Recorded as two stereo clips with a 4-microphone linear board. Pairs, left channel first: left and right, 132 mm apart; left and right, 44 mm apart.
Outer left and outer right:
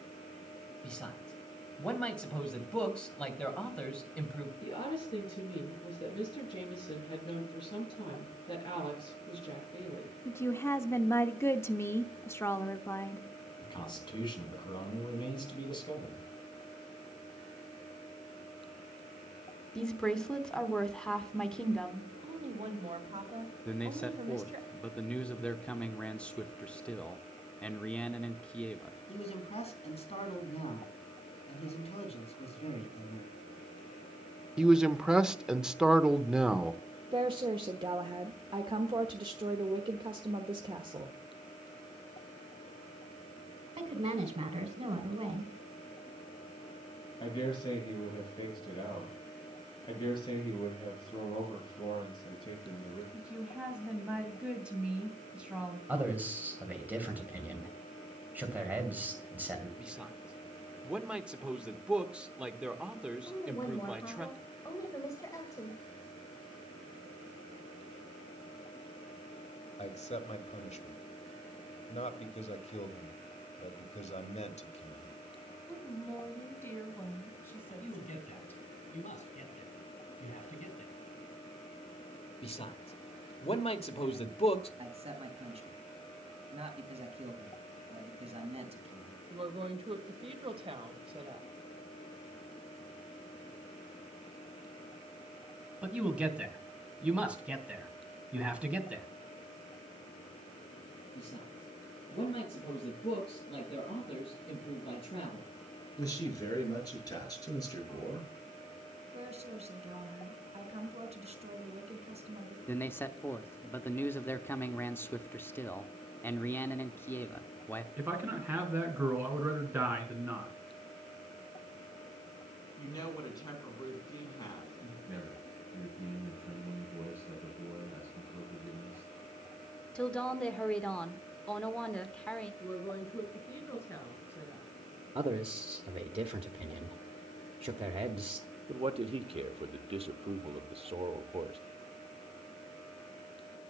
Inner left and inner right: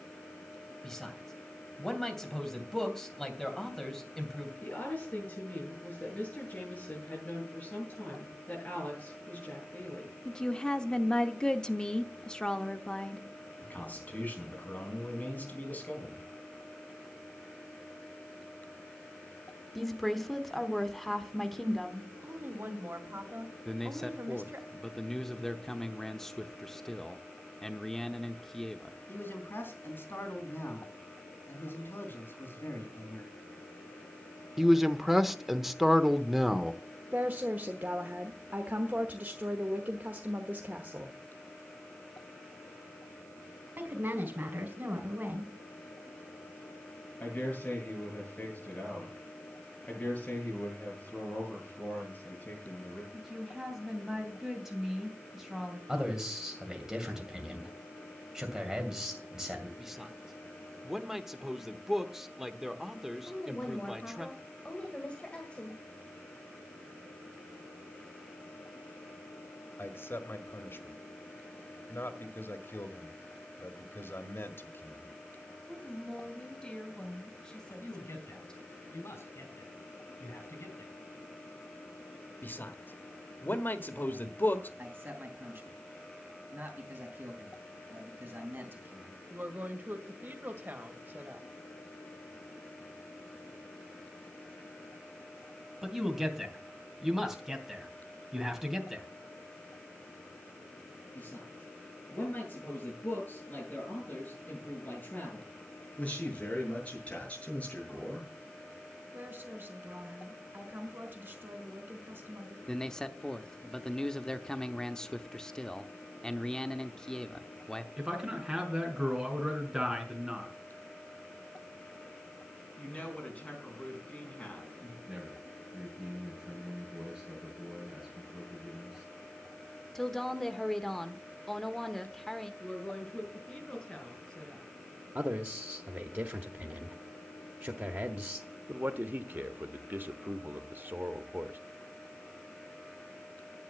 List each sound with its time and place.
0.8 s a man speaking: 10° left (ahead or behind), 3 m
4.6 s a woman speaking: 35° left (ahead or behind), 8.5 m
10.2 s a woman speaking: 20° left (ahead or behind), 0.9 m
13.6 s a man speaking: 35° left (ahead or behind), 4.5 m
19.8 s a woman speaking: 5° left (ahead or behind), 1.3 m
22.2 s a woman speaking: 65° right (ahead or behind), 3 m
23.6 s a man speaking: 10° left (ahead or behind), 0.8 m
29.1 s a man speaking: 50° left (ahead or behind), 3.5 m
34.6 s a man speaking: 5° right (ahead or behind), 0.9 m
37.1 s a woman speaking: 40° right (ahead or behind), 1.2 m
43.8 s a woman speaking: 50° right (ahead or behind), 2.5 m
47.2 s a man speaking: 35° left (ahead or behind), 8.5 m
53.1 s a woman speaking: 5° right (ahead or behind), 2.5 m
55.9 s a man speaking: 15° right (ahead or behind), 2.5 m
59.8 s a man speaking: 10° right (ahead or behind), 1.2 m
63.3 s a woman speaking: 25° left (ahead or behind), 1.8 m
69.8 s a man speaking: 60° left (ahead or behind), 1.6 m
75.7 s a woman speaking: 15° left (ahead or behind), 3 m
77.7 s a man speaking: 65° left (ahead or behind), 4.5 m
82.4 s a man speaking: 50° left (ahead or behind), 1.4 m
84.8 s a man speaking: 50° right (ahead or behind), 3.5 m
89.3 s a woman speaking: 45° right (ahead or behind), 2 m
95.8 s a man speaking: 10° right (ahead or behind), 2.5 m
101.2 s a man speaking: 40° left (ahead or behind), 8.5 m
106.0 s a man speaking: 30° left (ahead or behind), 7.5 m
109.1 s a woman speaking: 55° right (ahead or behind), 4 m
112.7 s a man speaking: 15° left (ahead or behind), 0.8 m
118.0 s a man speaking: 15° right (ahead or behind), 5 m
122.8 s a woman speaking: 30° left (ahead or behind), 4.5 m
125.1 s a man speaking: 15° right (ahead or behind), 5.5 m
129.9 s a woman speaking: 5° left (ahead or behind), 1.4 m
132.6 s a woman speaking: 20° left (ahead or behind), 5 m
135.2 s a man speaking: 45° right (ahead or behind), 1.1 m
138.7 s a man speaking: 50° right (ahead or behind), 1.0 m